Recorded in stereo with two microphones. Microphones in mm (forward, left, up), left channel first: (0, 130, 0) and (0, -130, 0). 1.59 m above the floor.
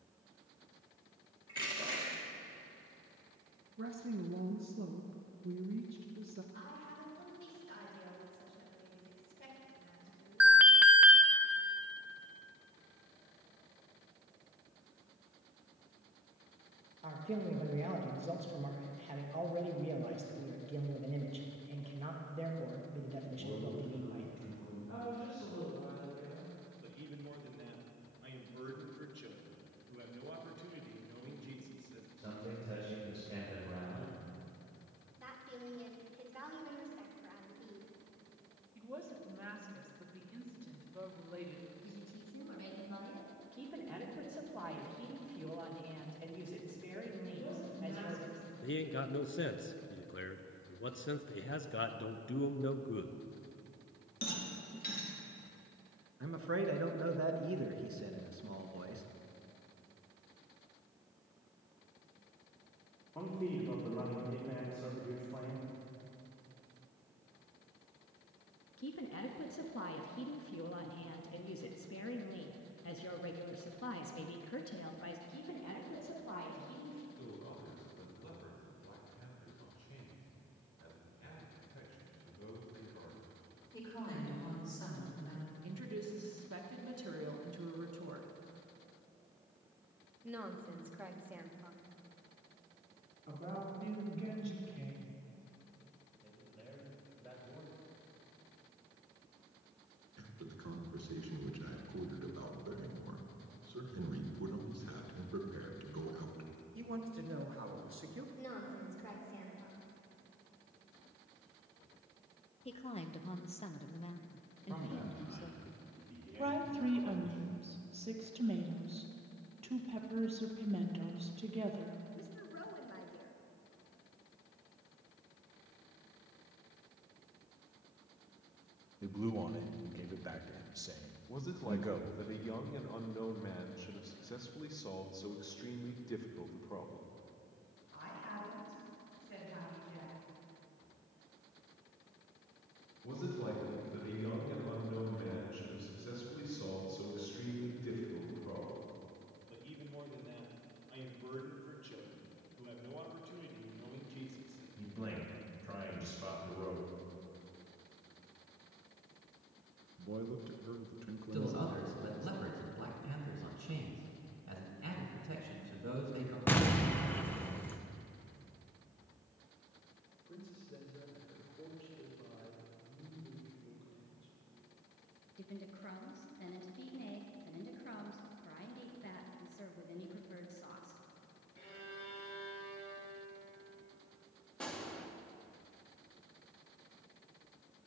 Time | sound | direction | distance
1.5 | crushing | 20° right (ahead or behind) | 2.5 m
3.8 | a woman speaking | 55° right (ahead or behind) | 0.7 m
6.5 | a woman speaking | 45° left (ahead or behind) | 3.5 m
10.4 | an alarm | 5° right (ahead or behind) | 0.8 m
17.0 | a man speaking | 25° right (ahead or behind) | 1.0 m
23.3 | a man speaking | 45° left (ahead or behind) | 3.5 m
24.9 | a woman speaking | 70° left (ahead or behind) | 3 m
26.8 | a man speaking | 45° right (ahead or behind) | 1.2 m
32.2 | a man speaking | 20° right (ahead or behind) | 2.5 m
35.2 | a woman speaking | 5° right (ahead or behind) | 1.8 m
38.8 | a woman speaking | 10° right (ahead or behind) | 1.5 m
41.8 | a woman speaking | 75° left (ahead or behind) | 1.8 m
43.5 | a woman speaking | 5° right (ahead or behind) | 2 m
47.3 | a woman speaking | 30° left (ahead or behind) | 4.5 m
48.6 | a man speaking | 50° left (ahead or behind) | 0.5 m
54.2 | a rattle | 35° left (ahead or behind) | 1.9 m
56.2 | a man speaking | 60° right (ahead or behind) | 0.8 m
63.1 | a man speaking | 10° left (ahead or behind) | 1.9 m
68.8 | a woman speaking | 60° left (ahead or behind) | 0.8 m
75.3 | a woman speaking | 80° left | 1.9 m
77.2 | a man speaking | 70° left (ahead or behind) | 3 m
83.7 | a woman speaking | 15° left (ahead or behind) | 3.5 m
85.6 | a woman speaking | 65° right (ahead or behind) | 1.0 m
90.2 | a woman speaking | 5° right (ahead or behind) | 0.9 m
93.3 | a woman speaking | 35° right (ahead or behind) | 2.5 m
96.2 | a man speaking | centre (ahead or behind) | 4 m
100.2 | a man speaking | 70° right (ahead or behind) | 1.2 m
106.8 | a man speaking | 55° right (ahead or behind) | 1.1 m
108.4 | a woman speaking | 10° left (ahead or behind) | 3 m
112.7 | a woman speaking | 25° left (ahead or behind) | 0.5 m
114.7 | a man speaking | 10° right (ahead or behind) | 1.4 m
116.4 | a woman speaking | 25° right (ahead or behind) | 1.0 m
122.2 | a woman speaking | 55° left (ahead or behind) | 0.9 m
129.0 | a man speaking | 15° right (ahead or behind) | 0.7 m
131.3 | a man speaking | 15° left (ahead or behind) | 0.9 m
137.9 | a woman speaking | 50° left (ahead or behind) | 4 m
143.0 | a man speaking | 85° left | 2 m
149.5 | a man speaking | 25° right (ahead or behind) | 1.7 m
154.8 | a man speaking | 10° right (ahead or behind) | 3.5 m
160.0 | a man speaking | 60° right (ahead or behind) | 0.5 m
161.3 | a man speaking | 75° right (ahead or behind) | 1.3 m
166.5 | an explosion | 10° left (ahead or behind) | 0.6 m
170.3 | a man speaking | 20° left (ahead or behind) | 3 m
175.4 | a woman speaking | 40° left (ahead or behind) | 1.2 m
181.6 | a violin | 25° left (ahead or behind) | 3 m
184.6 | a gunshot | 5° left (ahead or behind) | 0.9 m